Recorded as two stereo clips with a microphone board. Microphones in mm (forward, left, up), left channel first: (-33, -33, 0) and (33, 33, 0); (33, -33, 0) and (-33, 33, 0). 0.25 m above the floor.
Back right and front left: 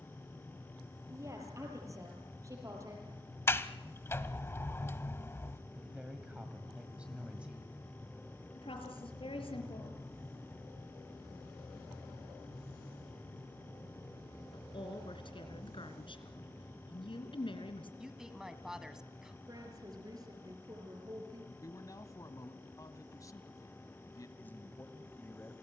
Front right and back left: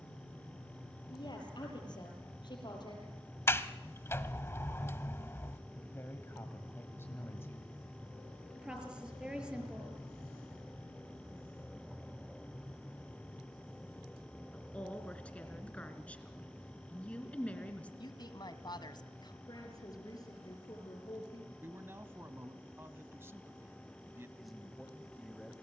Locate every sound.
1.1 s a woman speaking: 10° right, 6.5 m
3.5 s a sliding door: 90° right, 0.9 m
5.8 s a woman speaking: 20° right, 1.6 m
8.6 s a woman speaking: 145° right, 5 m
14.5 s a woman speaking: 120° right, 3 m
18.0 s a woman speaking: 35° right, 1.7 m
19.5 s a woman speaking: straight ahead, 5 m
21.6 s a man speaking: 170° right, 1.4 m
24.4 s a man speaking: 135° right, 1.5 m